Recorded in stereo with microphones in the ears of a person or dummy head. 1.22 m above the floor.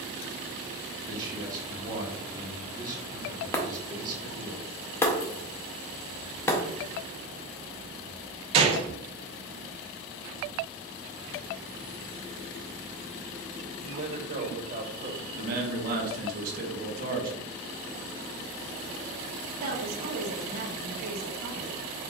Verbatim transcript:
Then she asked him why, and this his face appeared. Let it go without hope. The man relapsed into a state of lethargy. Well, there's always a man in the face of poverty.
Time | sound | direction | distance
1.1 | a man speaking | 25° right (ahead or behind) | 1.6 m
3.5 | breaking glass | 15° left (ahead or behind) | 0.7 m
8.5 | a gunshot | 35° right (ahead or behind) | 0.8 m
13.8 | a man speaking | 45° right (ahead or behind) | 0.9 m
15.3 | a man speaking | 50° right (ahead or behind) | 1.2 m
19.6 | a woman speaking | 55° right (ahead or behind) | 1.3 m